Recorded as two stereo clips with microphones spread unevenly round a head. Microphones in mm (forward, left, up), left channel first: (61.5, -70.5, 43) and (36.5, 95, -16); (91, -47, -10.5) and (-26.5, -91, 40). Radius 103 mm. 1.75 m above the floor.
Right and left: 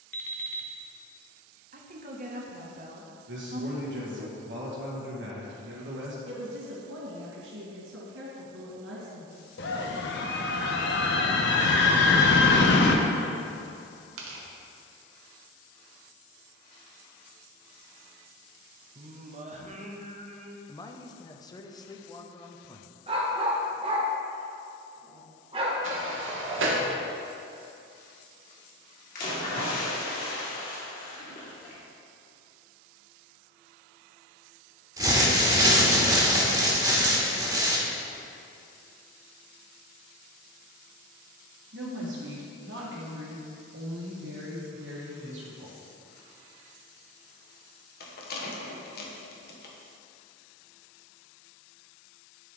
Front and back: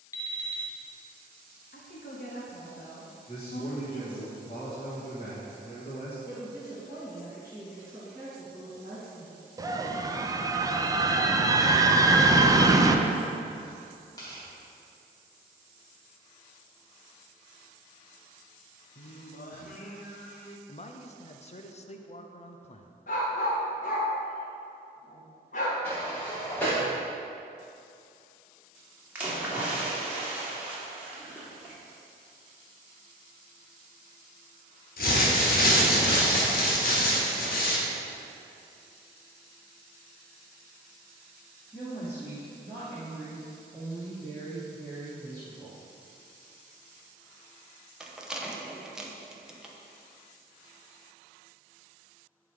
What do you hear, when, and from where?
0.1 s an alarm clock: 65° right, 0.9 m
1.7 s a woman speaking: 55° left, 1.0 m
3.3 s a man speaking: 85° left, 2.5 m
6.3 s a woman speaking: 125° left, 2.5 m
9.6 s a scream: 100° right, 0.8 m
14.2 s tearing paper: 100° left, 1.1 m
18.9 s singing: 50° left, 0.9 m
20.7 s a man speaking: 25° right, 0.8 m
23.1 s a dog barking: 35° left, 1.6 m
25.8 s a sliding door: 100° left, 1.3 m
29.1 s a splash: 95° right, 2.5 m
35.0 s crumpling: 25° left, 2 m
41.7 s a woman speaking: 100° left, 2.5 m
48.0 s a rattle: 85° right, 1.1 m